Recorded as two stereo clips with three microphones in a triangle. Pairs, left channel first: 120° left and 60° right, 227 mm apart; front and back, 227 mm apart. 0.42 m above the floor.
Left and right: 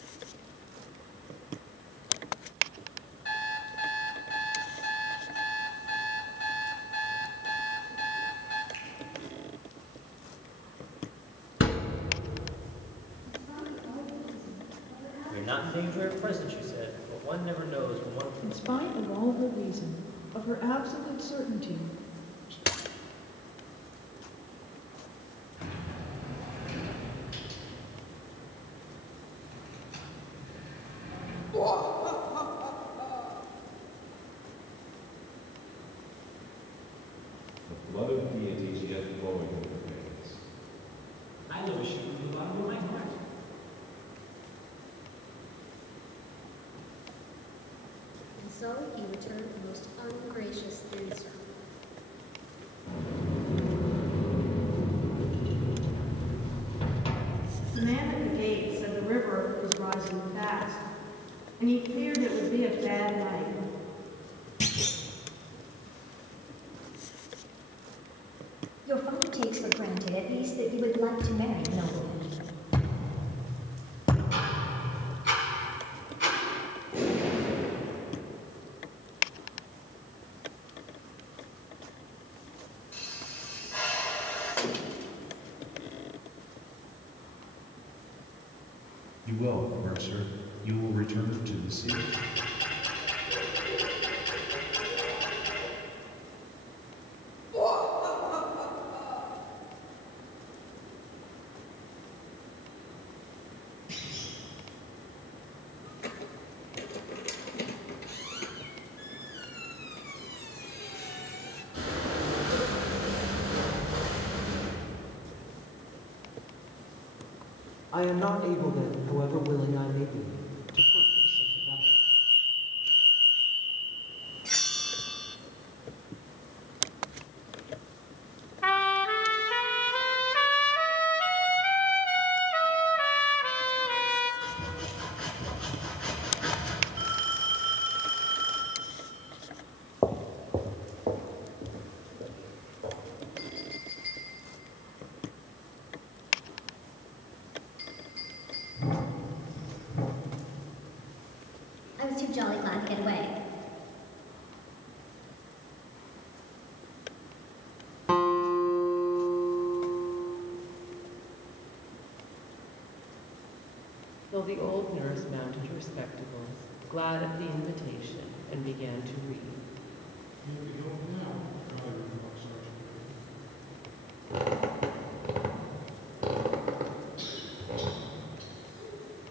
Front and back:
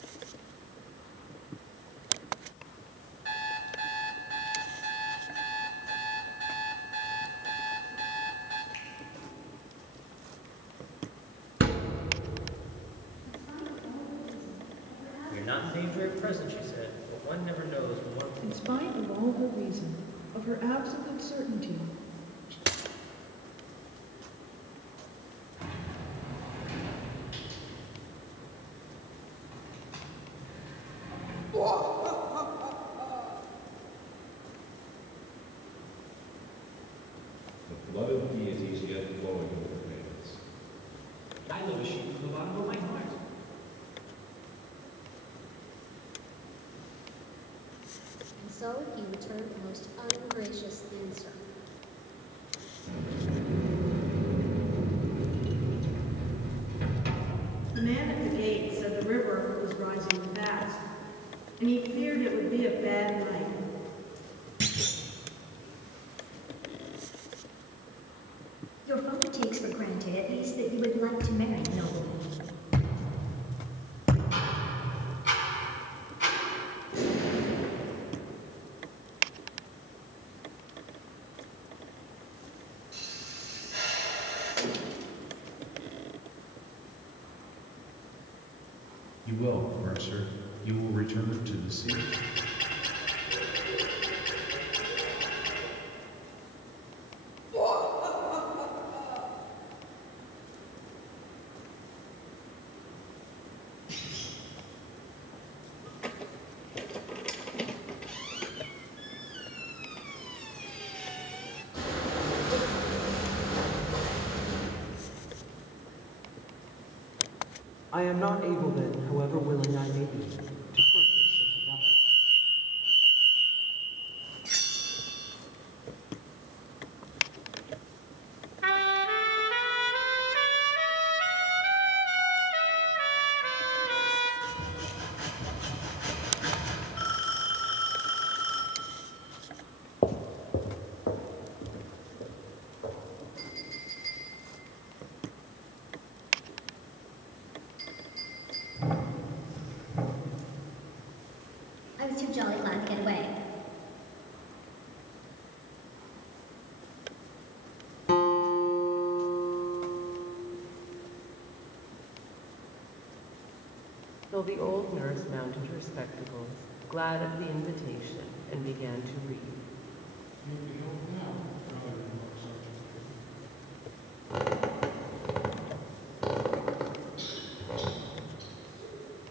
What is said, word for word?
You're not in danger at present, she said, but one never knows when one... In spite of all her reason, of her absolute certainty... The blood of deities yet flowing in her veins. I love a sheep from the bottom of my heart. And so he returned the most ungracious answer. The man at the gate said the river was rising fast, and he feared it would be a bad night. Your father takes for granted, at least, that you would like to marry nobody. You will, Mercer. You will return to the sea. I am not able then, however willing I may be, to purchase such a vessel. I was too jolly glad to get away. Till the old nurse mounted her spectacles, glad of the invitation, and began to read. You'll be home now, rather remarked Sergeant Whitman.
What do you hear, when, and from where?
3.2 s an alarm clock: 150° left, 1.1 m
8.7 s a finger snap: 25° right, 2.5 m
11.6 s a thud: 150° left, 1.5 m
13.2 s a woman speaking: 10° right, 5.5 m
15.3 s a man speaking: 5° right, 1.6 m
18.4 s a woman speaking: 170° left, 1.4 m
22.7 s a dropped coin: 155° left, 0.6 m
25.6 s a sliding door: 100° right, 2.5 m
31.5 s laughter: 145° left, 0.8 m
37.7 s a man speaking: 15° left, 3.5 m
41.5 s a man speaking: 70° right, 6 m
48.4 s a woman speaking: 110° left, 1.4 m
52.9 s a sliding door: 175° left, 1.4 m
57.7 s a woman speaking: 10° left, 4 m
64.6 s a clunk: 175° left, 0.8 m
68.9 s a woman speaking: 10° left, 1.8 m
71.2 s a thud: 50° left, 3 m
74.3 s ticking: 30° right, 3 m
76.9 s an explosion: 20° left, 2.5 m
82.9 s a pop: 160° right, 1.1 m
89.2 s a man speaking: 20° right, 2.0 m
91.9 s ticking: 50° left, 5.5 m
97.5 s laughter: 55° left, 2 m
103.9 s a clunk: 5° right, 6 m
105.8 s a squeak: 85° left, 0.9 m
111.7 s breathing: 70° right, 4 m
117.9 s a woman speaking: 75° left, 1.4 m
120.8 s a fire alarm: 85° right, 4 m
124.5 s a bell: 150° right, 0.5 m
128.6 s a trumpet: 155° right, 0.8 m
134.4 s sawing: 35° left, 2.5 m
137.0 s a phone ringing: 170° left, 3 m
140.0 s footsteps: 50° left, 0.5 m; by 143.0 s 25° right, 3 m
143.4 s a clink: 20° right, 5 m
148.8 s a crack: 95° left, 2.5 m
152.0 s a woman speaking: 155° left, 1.6 m
158.1 s a guitar: 25° left, 1.1 m
164.3 s a woman speaking: 75° left, 1.2 m
170.4 s a man speaking: 50° right, 4 m
174.3 s a squeak: 90° right, 1.0 m
177.2 s a cough: 60° right, 4 m